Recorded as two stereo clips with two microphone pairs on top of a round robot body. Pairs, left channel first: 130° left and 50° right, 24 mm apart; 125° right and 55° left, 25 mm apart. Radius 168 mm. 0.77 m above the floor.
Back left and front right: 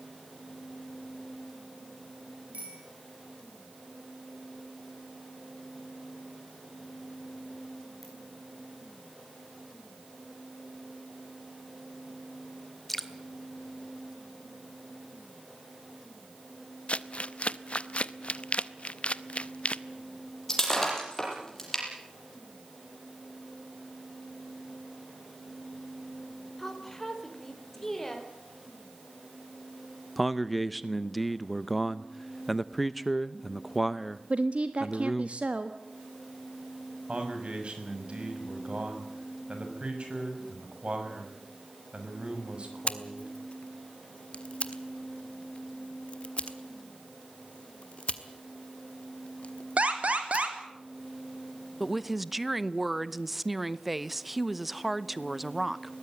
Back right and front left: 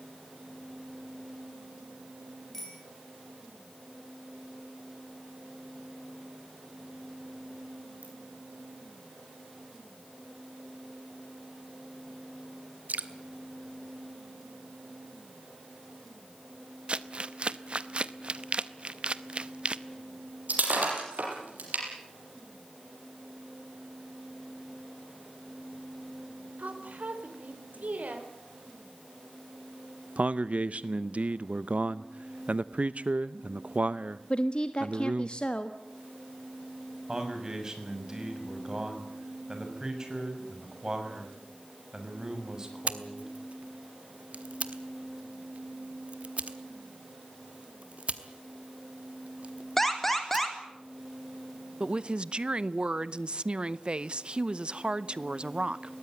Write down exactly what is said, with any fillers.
Congregation indeed were gone, and the preacher and the choir. But indeed that can't be so. Congregation indeed were gone, and the preacher and the choir, and the room was cold. But with his jeering words and sneering face, he was as hard to her as a rock.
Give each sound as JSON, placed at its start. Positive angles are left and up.
{"t": 2.5, "sound": "a bicycle bell", "azimuth_deg": -50, "distance_m": 7.0}
{"t": 8.0, "sound": "a ringtone", "azimuth_deg": 30, "distance_m": 10.0}
{"t": 12.9, "sound": "dripping", "azimuth_deg": 45, "distance_m": 1.2}
{"t": 16.9, "sound": "crumpling", "azimuth_deg": 100, "distance_m": 1.0}
{"t": 20.5, "sound": "breaking glass", "azimuth_deg": 55, "distance_m": 6.5}
{"t": 26.6, "sound": "a woman speaking", "azimuth_deg": 50, "distance_m": 4.0}
{"t": 30.2, "sound": "a man speaking", "azimuth_deg": 40, "distance_m": 0.8}
{"t": 34.3, "sound": "a woman speaking", "azimuth_deg": -75, "distance_m": 1.4}
{"t": 37.1, "sound": "a man speaking", "azimuth_deg": -10, "distance_m": 6.5}
{"t": 42.9, "sound": "scissors", "azimuth_deg": 95, "distance_m": 1.4}
{"t": 49.8, "sound": "an alarm", "azimuth_deg": -45, "distance_m": 4.0}
{"t": 51.8, "sound": "a woman speaking", "azimuth_deg": 35, "distance_m": 1.1}